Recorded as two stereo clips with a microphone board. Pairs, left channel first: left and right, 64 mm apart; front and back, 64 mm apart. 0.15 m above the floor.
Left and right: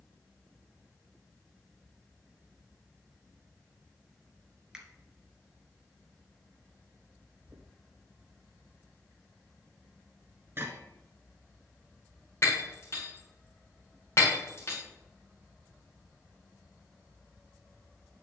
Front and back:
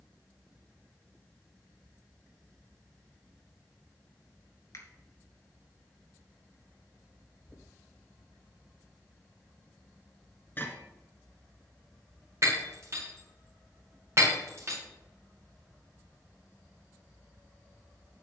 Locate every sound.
4.7 s a finger snap: 15° right, 2 m
7.5 s knocking: 50° right, 1.6 m
12.4 s breaking glass: 135° left, 5 m